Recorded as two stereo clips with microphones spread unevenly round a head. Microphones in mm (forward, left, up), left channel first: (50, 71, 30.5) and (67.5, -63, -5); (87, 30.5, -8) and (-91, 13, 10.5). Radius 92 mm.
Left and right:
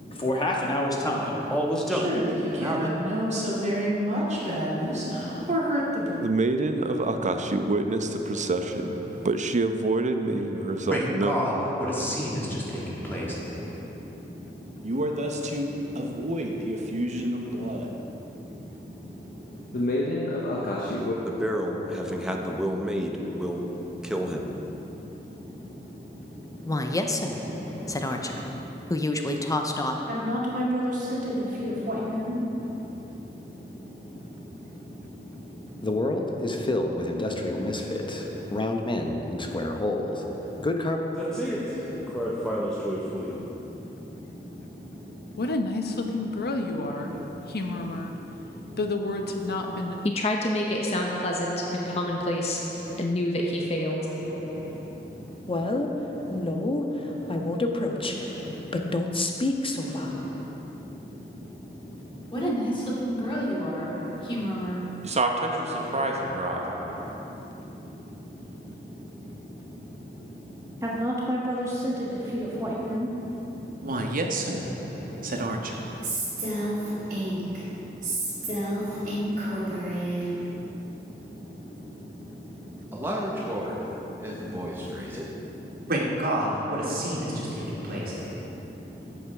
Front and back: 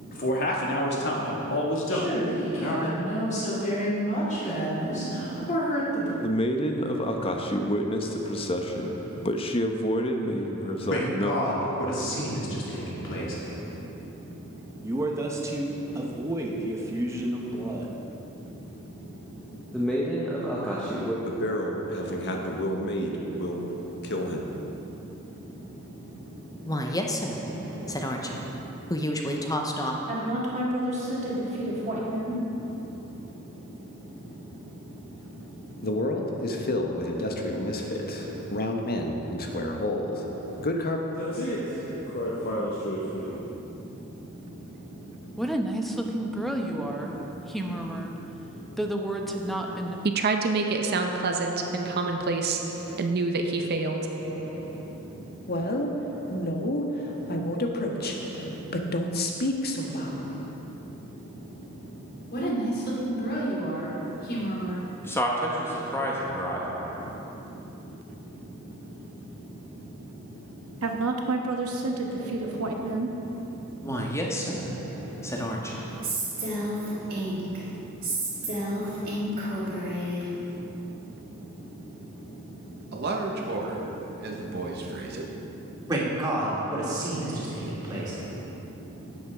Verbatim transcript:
For half an hour's time, all was still, and our men not so very much badness, or hurt the... The maiden of Akashi witnessed the procession, but she avoided making herself known. Great God, what a scene has just taken place. You are thus to avoid the effusion of blood. The maiden of Akashi will... The bearer, having had the will made, will kill him. Why, yes, sir, said Archer, who usually tossed off. I'm not my brother's sent in the fear of white men. The world is filled with industrial misfits, round men in square holes. Good carp... That's it, cried Phylos joyfully. What a nice-looking girl you are, he murmured, though the words had not been... He tried to make it sound pleasant and commonplace, and knew that he failed. Well, no, I won't approach, but don't speak so loud. What a nice-looking girl you are, he murmured. You saw a touch of surprise in her eye. Have not my brother scented the feet of white men? Why, yes, sir, said Archer. Stealth Incorporated. Stealth Incorporated. A large order, if the boys phrase it. Great God, what a scene has just taken place.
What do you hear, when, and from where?
0.1 s a man speaking: 45° left, 1.9 m; by 2.9 s 25° right, 1.7 m
1.9 s a woman speaking: 50° right, 3 m
6.2 s a man speaking: 55° right, 0.7 m
10.9 s a man speaking: 15° left, 2.5 m
14.8 s a man speaking: 95° right, 0.9 m
19.7 s a man speaking: 85° left, 1.0 m
21.2 s a man speaking: 5° right, 0.9 m
26.7 s a woman speaking: 25° left, 0.8 m
30.1 s a woman speaking: 115° right, 1.8 m
35.8 s a man speaking: 35° left, 1.0 m
41.1 s a man speaking: straight ahead, 1.2 m
45.4 s a woman speaking: 90° left, 0.9 m
50.0 s a woman speaking: 155° left, 0.7 m
55.5 s a woman speaking: 40° left, 1.2 m
62.3 s a woman speaking: 40° left, 3 m
65.0 s a man speaking: 70° right, 1.3 m
70.8 s a woman speaking: 155° right, 1.1 m
73.8 s a woman speaking: 70° right, 1.2 m
76.0 s a woman speaking: 125° right, 2 m
82.9 s a man speaking: 145° right, 1.2 m
85.9 s a man speaking: 100° right, 2.5 m